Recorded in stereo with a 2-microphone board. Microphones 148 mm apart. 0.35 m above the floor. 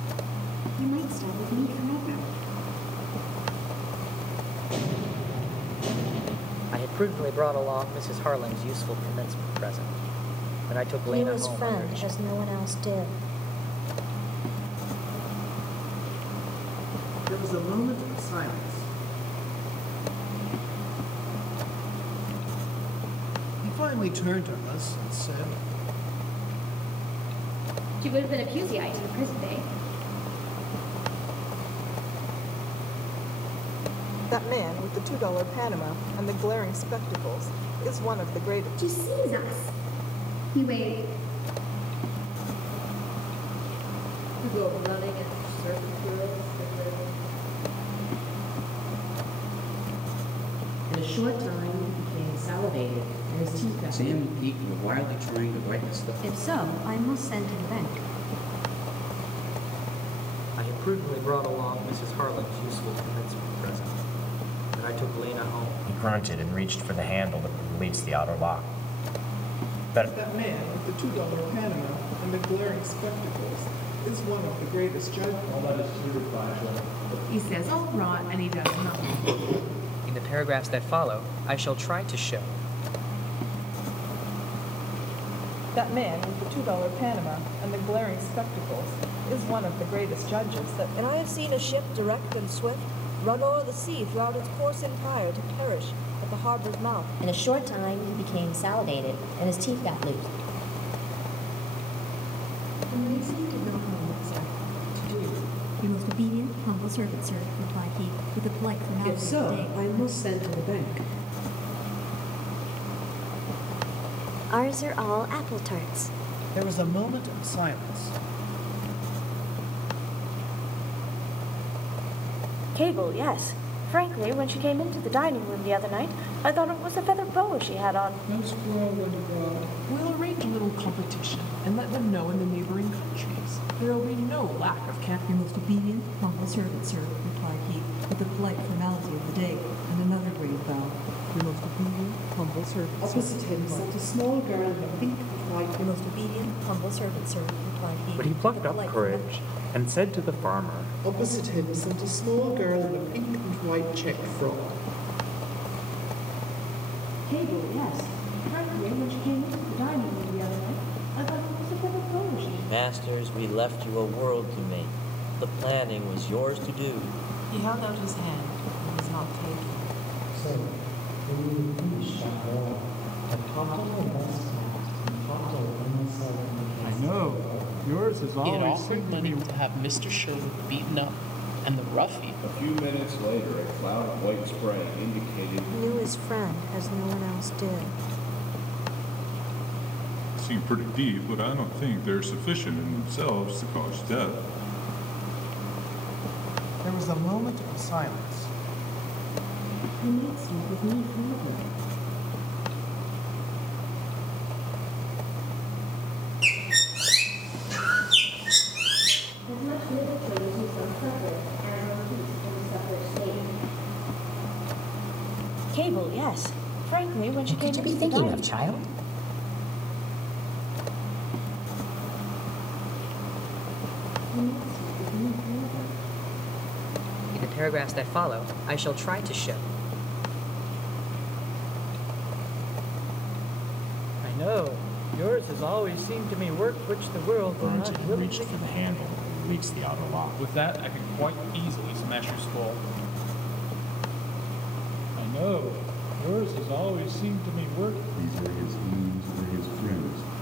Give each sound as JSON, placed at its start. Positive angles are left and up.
{"t": 0.8, "sound": "a woman speaking", "side_deg": -50, "distance_m": 4.5}
{"t": 4.7, "sound": "an explosion", "side_deg": 5, "distance_m": 9.0}
{"t": 6.7, "sound": "a man speaking", "side_deg": -5, "distance_m": 1.0}
{"t": 11.1, "sound": "a woman speaking", "side_deg": -25, "distance_m": 1.6}
{"t": 17.3, "sound": "a man speaking", "side_deg": 20, "distance_m": 4.5}
{"t": 23.6, "sound": "a man speaking", "side_deg": 60, "distance_m": 2.0}
{"t": 28.0, "sound": "a woman speaking", "side_deg": -10, "distance_m": 5.5}
{"t": 34.3, "sound": "a woman speaking", "side_deg": 20, "distance_m": 1.0}
{"t": 38.8, "sound": "a woman speaking", "side_deg": 65, "distance_m": 5.5}
{"t": 44.4, "sound": "a woman speaking", "side_deg": 60, "distance_m": 4.5}
{"t": 50.9, "sound": "a woman speaking", "side_deg": 5, "distance_m": 4.5}
{"t": 53.9, "sound": "a man speaking", "side_deg": 75, "distance_m": 4.5}
{"t": 56.2, "sound": "a woman speaking", "side_deg": -5, "distance_m": 3.0}
{"t": 60.6, "sound": "a man speaking", "side_deg": 40, "distance_m": 3.0}
{"t": 65.9, "sound": "a man speaking", "side_deg": 10, "distance_m": 2.0}
{"t": 70.2, "sound": "a woman speaking", "side_deg": 60, "distance_m": 4.5}
{"t": 75.5, "sound": "a man speaking", "side_deg": 45, "distance_m": 9.0}
{"t": 77.3, "sound": "a woman speaking", "side_deg": 70, "distance_m": 4.0}
{"t": 78.7, "sound": "chewing", "side_deg": -10, "distance_m": 4.0}
{"t": 80.1, "sound": "a man speaking", "side_deg": 0, "distance_m": 1.2}
{"t": 85.8, "sound": "a woman speaking", "side_deg": -10, "distance_m": 1.6}
{"t": 91.0, "sound": "a woman speaking", "side_deg": -40, "distance_m": 1.2}
{"t": 97.2, "sound": "a woman speaking", "side_deg": 50, "distance_m": 2.0}
{"t": 102.9, "sound": "a woman speaking", "side_deg": -55, "distance_m": 6.5}
{"t": 105.8, "sound": "a woman speaking", "side_deg": -45, "distance_m": 3.0}
{"t": 109.0, "sound": "a woman speaking", "side_deg": 60, "distance_m": 6.0}
{"t": 114.5, "sound": "a woman speaking", "side_deg": 5, "distance_m": 1.0}
{"t": 116.5, "sound": "a man speaking", "side_deg": 60, "distance_m": 1.5}
{"t": 122.8, "sound": "a woman speaking", "side_deg": -10, "distance_m": 1.3}
{"t": 128.3, "sound": "a woman speaking", "side_deg": -45, "distance_m": 5.5}
{"t": 129.9, "sound": "a woman speaking", "side_deg": 60, "distance_m": 2.5}
{"t": 135.3, "sound": "a woman speaking", "side_deg": -45, "distance_m": 3.0}
{"t": 141.3, "sound": "a woman speaking", "side_deg": 20, "distance_m": 1.0}
{"t": 143.0, "sound": "a woman speaking", "side_deg": 55, "distance_m": 7.5}
{"t": 145.8, "sound": "a woman speaking", "side_deg": 50, "distance_m": 2.0}
{"t": 148.2, "sound": "a man speaking", "side_deg": -15, "distance_m": 1.0}
{"t": 151.0, "sound": "a woman speaking", "side_deg": -55, "distance_m": 5.0}
{"t": 157.3, "sound": "a woman speaking", "side_deg": 50, "distance_m": 3.5}
{"t": 162.7, "sound": "a man speaking", "side_deg": 40, "distance_m": 1.2}
{"t": 167.5, "sound": "a woman speaking", "side_deg": 35, "distance_m": 3.0}
{"t": 170.3, "sound": "a woman speaking", "side_deg": 60, "distance_m": 9.0}
{"t": 176.8, "sound": "a man speaking", "side_deg": -20, "distance_m": 2.5}
{"t": 178.4, "sound": "a woman speaking", "side_deg": -55, "distance_m": 1.5}
{"t": 182.4, "sound": "a man speaking", "side_deg": 75, "distance_m": 8.0}
{"t": 185.7, "sound": "a woman speaking", "side_deg": -20, "distance_m": 0.8}
{"t": 190.3, "sound": "a man speaking", "side_deg": 60, "distance_m": 2.5}
{"t": 196.8, "sound": "a man speaking", "side_deg": 20, "distance_m": 2.0}
{"t": 200.0, "sound": "a woman speaking", "side_deg": 40, "distance_m": 5.0}
{"t": 206.4, "sound": "a bird", "side_deg": 0, "distance_m": 1.1}
{"t": 209.5, "sound": "a woman speaking", "side_deg": 25, "distance_m": 7.5}
{"t": 215.7, "sound": "a woman speaking", "side_deg": 40, "distance_m": 1.9}
{"t": 217.5, "sound": "a woman speaking", "side_deg": -25, "distance_m": 1.7}
{"t": 224.3, "sound": "a woman speaking", "side_deg": 50, "distance_m": 5.5}
{"t": 227.3, "sound": "a man speaking", "side_deg": 0, "distance_m": 1.6}
{"t": 234.2, "sound": "a man speaking", "side_deg": -10, "distance_m": 1.3}
{"t": 237.4, "sound": "a man speaking", "side_deg": -35, "distance_m": 2.5}
{"t": 240.4, "sound": "a man speaking", "side_deg": 50, "distance_m": 1.9}
{"t": 245.2, "sound": "a man speaking", "side_deg": -40, "distance_m": 1.7}
{"t": 248.2, "sound": "a man speaking", "side_deg": -65, "distance_m": 5.0}